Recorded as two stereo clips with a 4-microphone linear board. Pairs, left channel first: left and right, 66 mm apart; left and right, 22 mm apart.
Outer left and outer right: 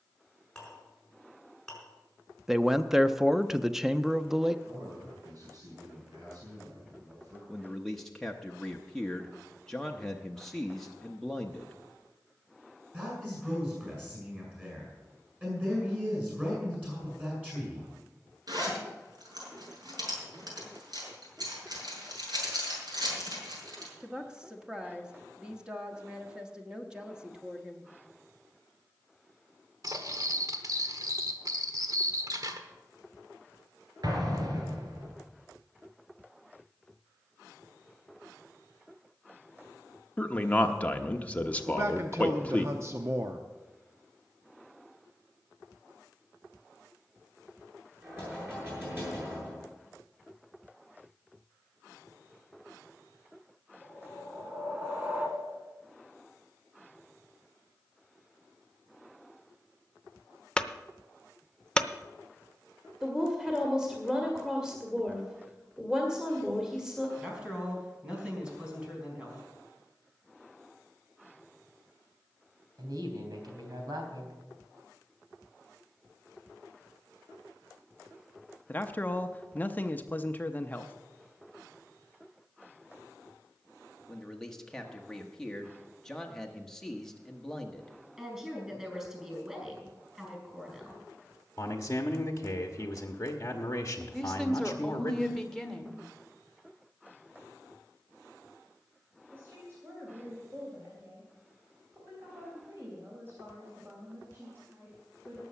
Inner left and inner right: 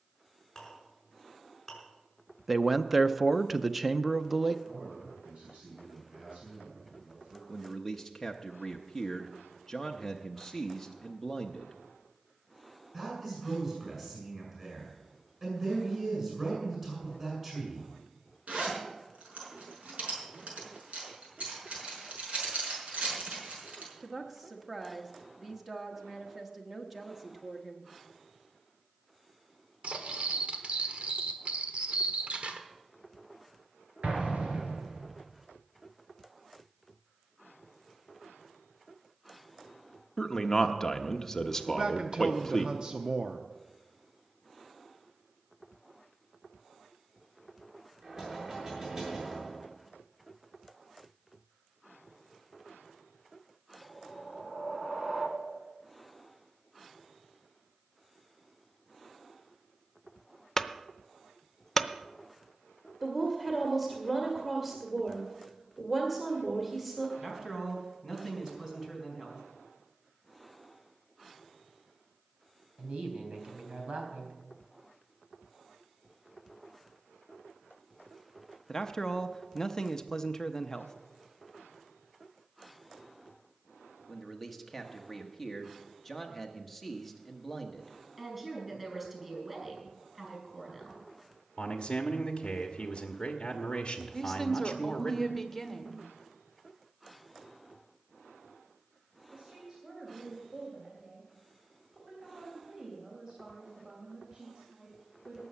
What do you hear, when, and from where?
0.6 s a clink: 10° left (ahead or behind), 4.5 m
2.5 s a man speaking: 5° right (ahead or behind), 0.5 m
4.7 s a man speaking: 65° right (ahead or behind), 4 m
7.5 s a man speaking: 10° left (ahead or behind), 0.7 m
12.9 s a man speaking: 25° right (ahead or behind), 6.5 m
18.5 s a zipper: 85° right, 5.5 m
24.0 s a woman speaking: 15° right (ahead or behind), 1.4 m
29.8 s cutlery clinking: 60° right (ahead or behind), 1.2 m
34.0 s an explosion: 85° right, 4 m
40.2 s a man speaking: 20° left (ahead or behind), 1.0 m
41.7 s a man speaking: 45° right (ahead or behind), 0.8 m
48.0 s knocking: 35° right (ahead or behind), 8 m
53.8 s a whoosh: 20° right (ahead or behind), 1.7 m
60.6 s a clunk: 15° left (ahead or behind), 0.6 m
63.0 s a woman speaking: 10° right (ahead or behind), 2.0 m
67.2 s a man speaking: 15° right (ahead or behind), 4.5 m
72.8 s a woman speaking: 80° right, 3.5 m
78.7 s a man speaking: 25° left (ahead or behind), 0.7 m
84.1 s a man speaking: 10° left (ahead or behind), 1.4 m
88.2 s a woman speaking: 10° right (ahead or behind), 4.5 m
91.6 s a man speaking: 40° left (ahead or behind), 1.1 m
94.1 s a woman speaking: 5° left (ahead or behind), 1.5 m
99.3 s a woman speaking: 40° right (ahead or behind), 3.5 m